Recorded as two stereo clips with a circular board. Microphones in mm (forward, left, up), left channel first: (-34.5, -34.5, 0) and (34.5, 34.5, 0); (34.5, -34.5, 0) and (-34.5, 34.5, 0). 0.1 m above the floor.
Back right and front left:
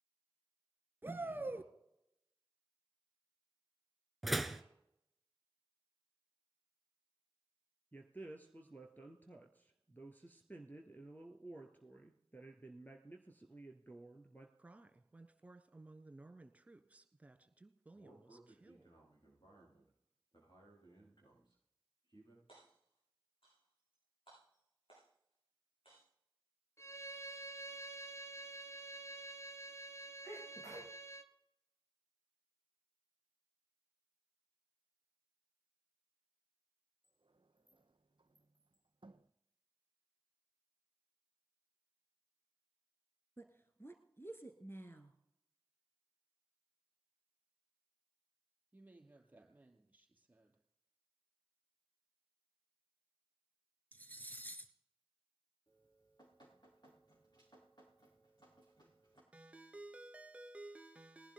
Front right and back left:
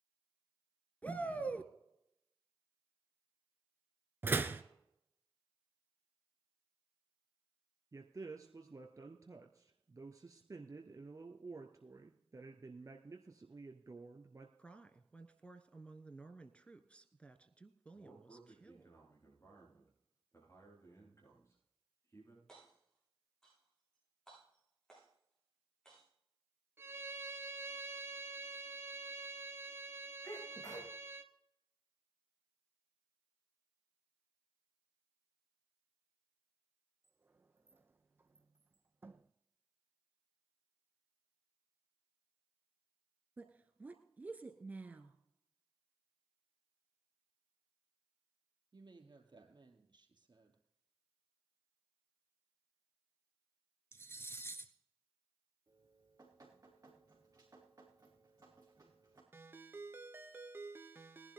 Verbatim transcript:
Yet this was left untouched, though suspended in a little oratory that had been magnificently adorned by... Cry went forth among the Norman troops that Duke William was killed. A perfect economic environment that higher the incomes, even... But what is it now? You may have that many, she said.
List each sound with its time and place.
1.0 s a shout: 10° left, 1.2 m
4.2 s a door slam: 135° left, 0.8 m
7.9 s a man speaking: 165° left, 1.4 m
14.6 s a woman speaking: 5° left, 1.1 m
17.9 s a man speaking: 105° right, 8 m
22.5 s hammering: 130° right, 8.5 m
26.8 s a violin: 175° right, 0.8 m
30.2 s a sneeze: 90° right, 5.5 m
37.0 s a sliding door: 70° left, 0.9 m
43.4 s a woman speaking: 170° right, 1.2 m
48.7 s a woman speaking: 115° left, 2.5 m
53.9 s cutlery clinking: 80° right, 0.9 m
55.7 s dripping: 170° right, 4.5 m
59.3 s a ringtone: 105° left, 0.9 m